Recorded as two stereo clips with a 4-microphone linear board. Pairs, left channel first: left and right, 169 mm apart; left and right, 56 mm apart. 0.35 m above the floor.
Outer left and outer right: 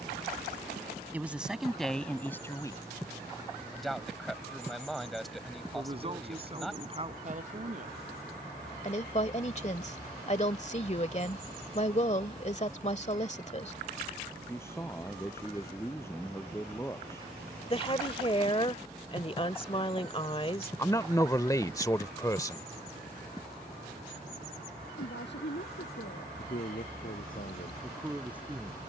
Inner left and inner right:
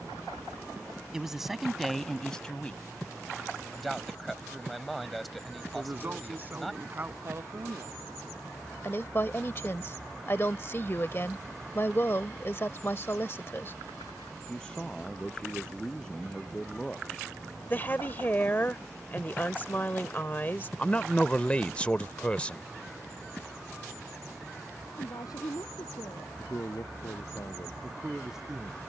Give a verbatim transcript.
It was the second day in Easter week. A doubt that crept through my mind as to any possibility of knocking out California. And if by any chance I don't see you again, my will is at my solicitor's. He saw that she was losing her good looks. The heavy hair and the unsmiling eyes. I'm not an overlaid sort of person. Why should he miss this girl? The girl looked for the father, the crew of his team.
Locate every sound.
1.1 s a man speaking: 10° right (ahead or behind); by 2.8 s 20° left (ahead or behind)
3.8 s a man speaking: centre (ahead or behind)
5.7 s a woman speaking: 35° right (ahead or behind)
7.2 s a woman speaking: 45° right (ahead or behind)
8.8 s a woman speaking: 40° left (ahead or behind)
14.4 s a man speaking: 15° left (ahead or behind)
17.7 s a woman speaking: 30° left (ahead or behind)
20.8 s a man speaking: 20° left (ahead or behind)
25.0 s a woman speaking: 80° left
26.4 s a man speaking: 50° left (ahead or behind)
27.8 s a man speaking: 10° right (ahead or behind)